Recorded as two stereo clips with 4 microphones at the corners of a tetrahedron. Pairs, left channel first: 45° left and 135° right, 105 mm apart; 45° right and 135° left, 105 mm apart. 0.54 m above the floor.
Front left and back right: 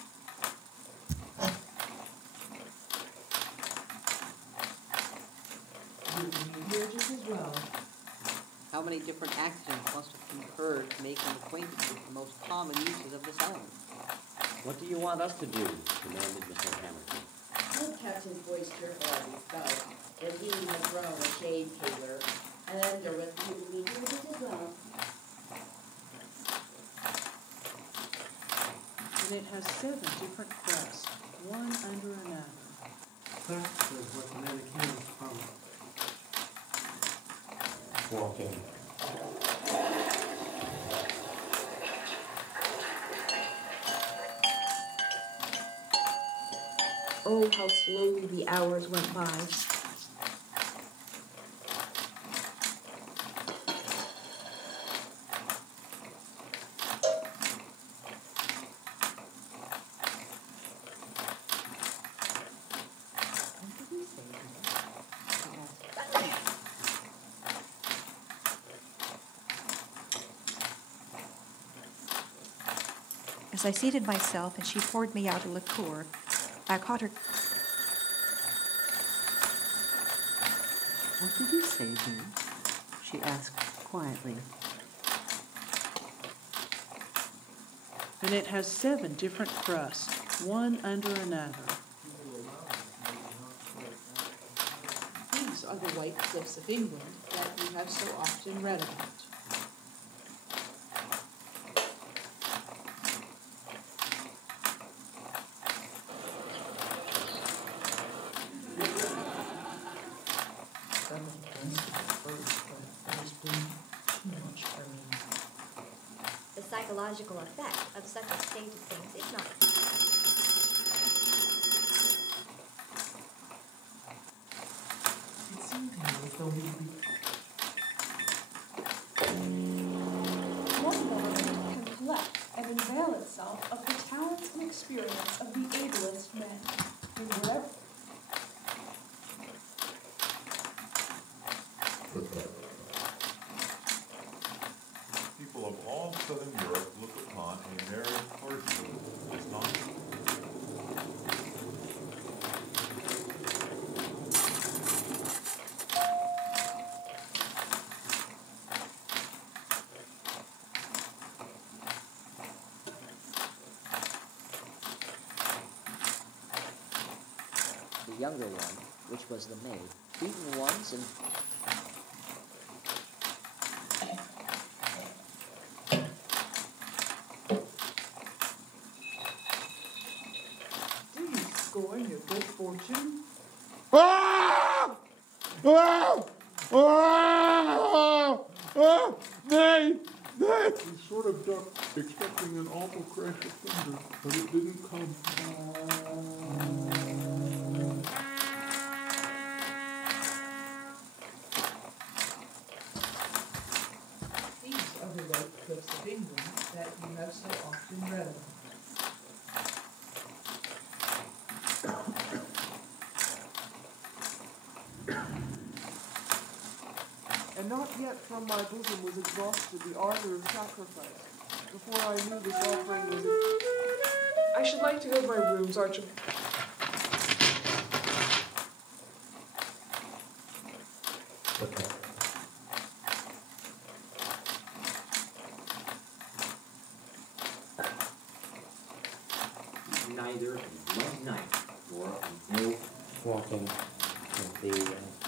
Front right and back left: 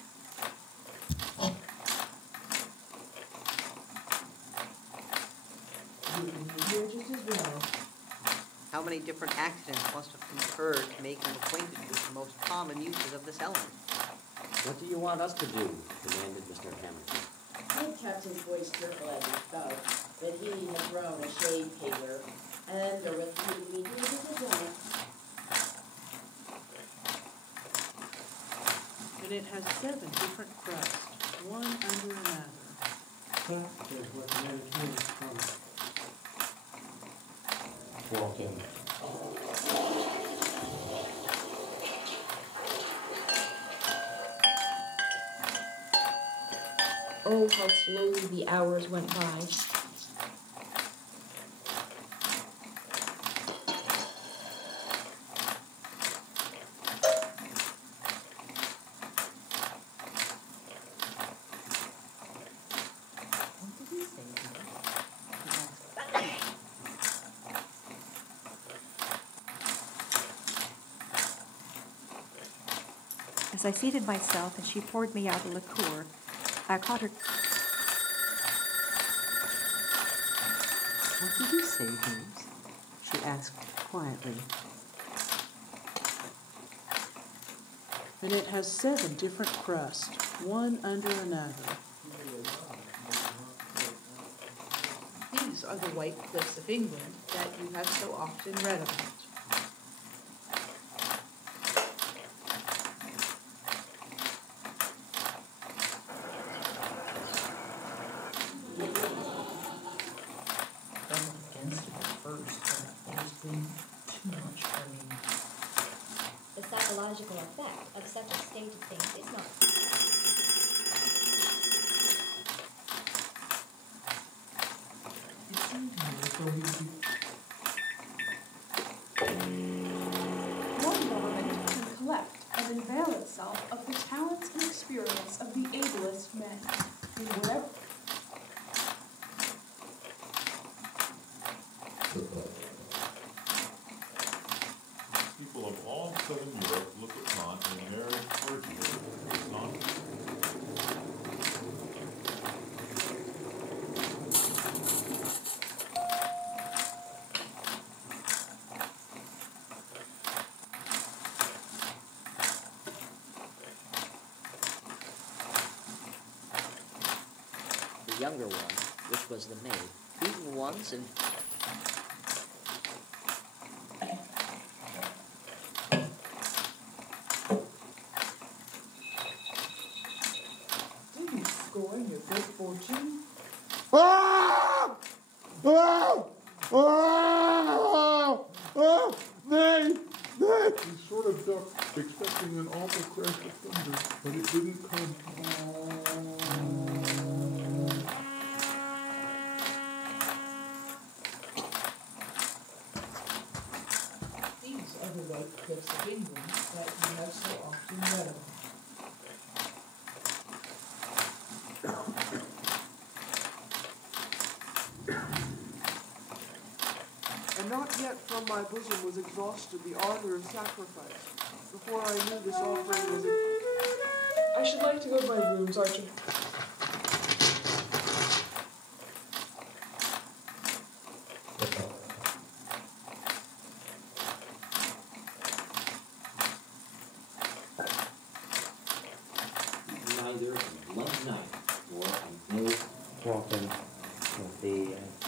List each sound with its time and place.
1.1 s hammering: 75° right, 0.6 m
6.1 s a woman speaking: 100° left, 5.5 m
8.7 s a man speaking: 140° right, 1.1 m
14.6 s a man speaking: 65° right, 1.0 m
17.7 s a woman speaking: 85° left, 6 m
23.4 s a woman speaking: 100° left, 9.5 m
29.2 s a woman speaking: 20° left, 1.6 m
33.5 s a man speaking: 125° left, 7.5 m
37.7 s footsteps: 120° left, 3.5 m; by 38.9 s 125° left, 3 m
39.0 s a toilet flushing: 150° left, 2.5 m
43.3 s a chime: 65° left, 1.9 m
47.2 s a woman speaking: 105° left, 1.6 m
49.4 s a splash: 95° left, 7 m
53.5 s a dropped coin: 90° left, 6.5 m
57.0 s a cowbell: 130° right, 1.8 m
63.6 s a woman speaking: 125° right, 2 m
66.0 s a sneeze: 120° right, 0.8 m
70.1 s crushing: 80° left, 4 m
73.5 s a woman speaking: 40° right, 0.7 m
77.2 s a phone ringing: 45° left, 3.5 m
81.2 s a woman speaking: 80° right, 0.9 m
86.0 s a clap: 10° left, 1.9 m
88.2 s a woman speaking: 30° right, 0.9 m
91.9 s a man speaking: 130° left, 3.5 m
95.3 s a woman speaking: 150° right, 1.6 m
101.8 s breaking glass: 75° left, 1.2 m
106.1 s a bird: 110° right, 0.8 m
108.4 s laughter: 145° left, 1.2 m
111.1 s a woman speaking: 20° left, 2.5 m
116.6 s a woman speaking: 130° left, 2 m
119.6 s a phone ringing: 5° left, 0.6 m
125.5 s a woman speaking: 105° left, 3.5 m
127.0 s a microwave: 110° right, 0.7 m
130.8 s a woman speaking: 15° left, 3 m
136.6 s a zipper: 80° left, 0.9 m
142.1 s laughter: 150° left, 3 m
145.4 s a man speaking: 160° left, 3 m
148.8 s boiling: 40° left, 2.5 m
154.3 s cutlery clinking: 50° right, 0.8 m
155.9 s a bell: 130° right, 1.5 m
157.3 s a snare drum: 155° right, 1.7 m
162.9 s tapping: 25° left, 3 m
168.1 s a man speaking: 50° left, 0.8 m
171.2 s a dropped coin: 165° left, 3 m
174.0 s a clink: 65° left, 1.5 m
178.8 s a rattle: 120° left, 8 m
181.1 s a woman speaking: 145° left, 2.5 m
183.9 s a scream: 145° left, 0.7 m
190.8 s a man speaking: 5° right, 1.3 m
195.2 s singing: 100° left, 7.5 m
198.1 s a trumpet: 135° left, 6 m
201.6 s a clap: 115° left, 8 m
202.9 s footsteps: 15° left, 1.0 m; by 204.5 s straight ahead, 1.7 m
204.6 s a woman speaking: 115° left, 9 m
207.7 s a pop: 100° left, 4.5 m
211.8 s a cough: 25° right, 1.2 m
217.6 s a woman speaking: 125° right, 1.4 m
222.3 s a flute: 90° right, 1.2 m
224.5 s a woman speaking: 130° left, 2.5 m
226.2 s tearing paper: 25° right, 1.1 m
231.6 s laughter: 170° left, 1.4 m
237.8 s a clink: 135° left, 9.5 m
239.9 s a man speaking: 105° left, 9 m
242.8 s footsteps: 60° left, 3 m; by 245.2 s 75° left, 1.9 m